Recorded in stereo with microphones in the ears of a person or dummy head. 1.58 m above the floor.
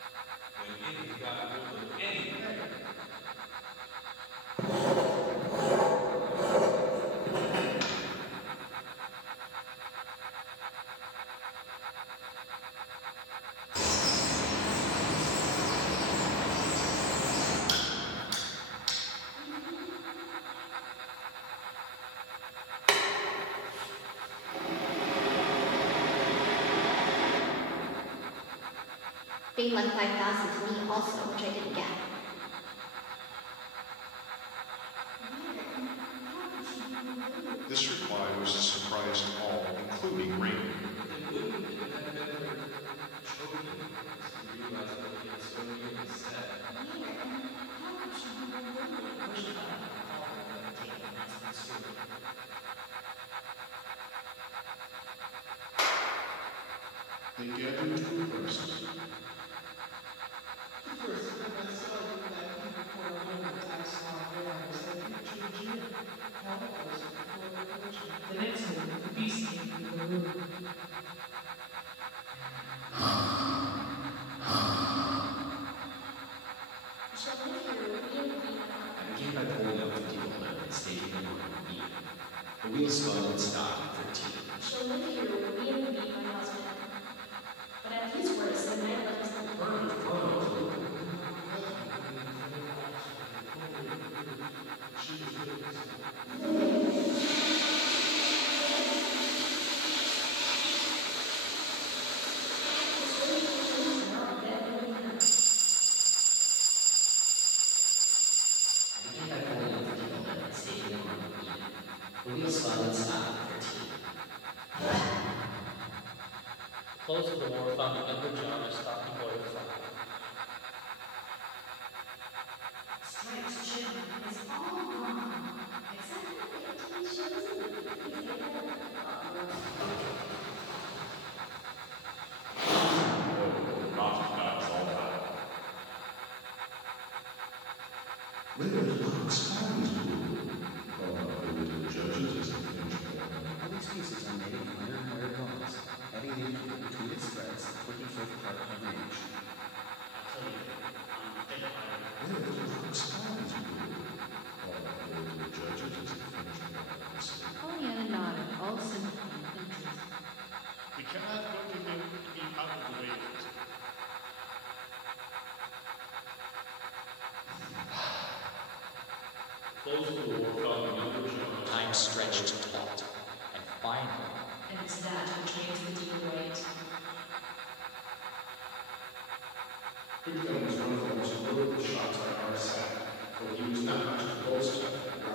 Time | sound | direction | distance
0.6 | a man speaking | 10° left (ahead or behind) | 1.8 m
2.4 | a man speaking | 70° right (ahead or behind) | 0.9 m
4.6 | writing | 10° right (ahead or behind) | 0.6 m
7.8 | snoring | 35° left (ahead or behind) | 0.6 m
13.8 | a bird | 30° left (ahead or behind) | 1.3 m
17.7 | a crack | 35° right (ahead or behind) | 1.1 m
19.3 | a child speaking | 75° left (ahead or behind) | 1.7 m
22.9 | boiling | 35° right (ahead or behind) | 0.6 m
29.6 | a woman speaking | 5° left (ahead or behind) | 0.6 m
35.2 | a woman speaking | 70° right (ahead or behind) | 0.8 m
37.7 | a man speaking | 55° left (ahead or behind) | 0.6 m
41.0 | a man speaking | 70° left (ahead or behind) | 1.8 m
46.7 | a woman speaking | 45° left (ahead or behind) | 0.6 m
49.1 | a man speaking | 45° right (ahead or behind) | 0.9 m
55.8 | a clap | 35° left (ahead or behind) | 1.8 m
57.4 | a man speaking | 45° right (ahead or behind) | 1.2 m
60.8 | a man speaking | 20° right (ahead or behind) | 1.7 m
62.9 | a woman speaking | 70° right (ahead or behind) | 1.5 m
68.2 | a woman speaking | 60° right (ahead or behind) | 0.8 m
72.3 | breathing | 10° right (ahead or behind) | 0.5 m
77.1 | a woman speaking | 65° left (ahead or behind) | 1.0 m
79.0 | a man speaking | 70° right (ahead or behind) | 0.9 m
84.6 | a woman speaking | 75° left (ahead or behind) | 1.6 m
89.4 | a man speaking | 75° right (ahead or behind) | 0.8 m
90.9 | a man speaking | 75° left (ahead or behind) | 1.5 m
96.3 | a toilet flushing | 15° right (ahead or behind) | 1.3 m
103.0 | a woman speaking | 45° right (ahead or behind) | 1.0 m
105.2 | a bell | 50° right (ahead or behind) | 0.7 m
109.0 | a man speaking | 10° right (ahead or behind) | 1.7 m
114.7 | a zipper | 10° left (ahead or behind) | 1.4 m
117.0 | a man speaking | 25° left (ahead or behind) | 0.8 m
123.0 | a woman speaking | 15° left (ahead or behind) | 1.7 m
126.5 | a woman speaking | 65° left (ahead or behind) | 1.8 m
129.5 | a zipper | 60° left (ahead or behind) | 1.9 m
133.3 | a man speaking | 65° right (ahead or behind) | 1.0 m
138.6 | a man speaking | 75° right (ahead or behind) | 1.0 m
143.6 | a man speaking | 20° left (ahead or behind) | 0.6 m
150.1 | a man speaking | 10° right (ahead or behind) | 1.4 m
152.2 | a man speaking | 60° left (ahead or behind) | 0.7 m
157.6 | a woman speaking | 15° right (ahead or behind) | 0.5 m
161.0 | a man speaking | 65° right (ahead or behind) | 0.5 m
167.5 | breathing | 20° right (ahead or behind) | 0.7 m
169.7 | a man speaking | 50° left (ahead or behind) | 1.4 m
171.7 | a man speaking | 30° left (ahead or behind) | 0.5 m
174.7 | a woman speaking | 85° left | 1.6 m
180.2 | a man speaking | 45° left (ahead or behind) | 1.8 m